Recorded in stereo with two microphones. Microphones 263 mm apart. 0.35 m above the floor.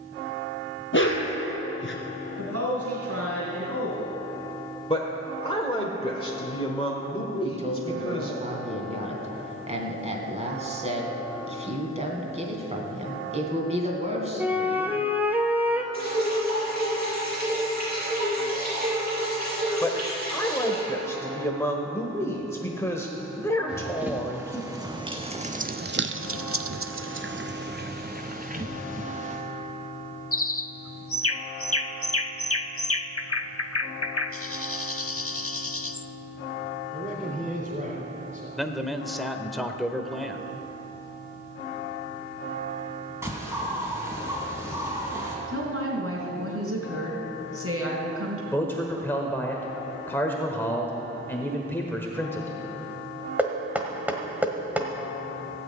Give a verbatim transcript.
Suppose he tried it over. But I like best to be among new agents because... He slightly yawned, and at last said, if you don't get it from him, it will be the worst for you. But I like best to be among the weeds because they're tall and... Then the men sat and talked over a plan. Tell my wife what has occurred. Say I will come to... Boats were propelled by it, cars were hauled, and even papers printed.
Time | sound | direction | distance
0.9 | a dog barking | 45° left (ahead or behind) | 3.5 m
2.4 | a man speaking | 70° right (ahead or behind) | 3 m
4.9 | a man speaking | 20° left (ahead or behind) | 1.5 m
7.4 | a man speaking | 25° right (ahead or behind) | 2.5 m
14.4 | a flute | 5° right (ahead or behind) | 1.1 m
15.9 | dripping | 35° right (ahead or behind) | 6 m
19.8 | a man speaking | 10° left (ahead or behind) | 1.0 m
23.7 | running footsteps | 5° right (ahead or behind) | 1.8 m
30.3 | a bird | 60° left (ahead or behind) | 0.5 m
36.9 | a man speaking | 30° right (ahead or behind) | 4 m
38.6 | a man speaking | centre (ahead or behind) | 0.8 m
43.2 | a bird | 10° right (ahead or behind) | 2.5 m
45.5 | a woman speaking | 60° right (ahead or behind) | 3 m
48.5 | a man speaking | 10° left (ahead or behind) | 1.3 m
53.4 | knocking | 5° right (ahead or behind) | 1.4 m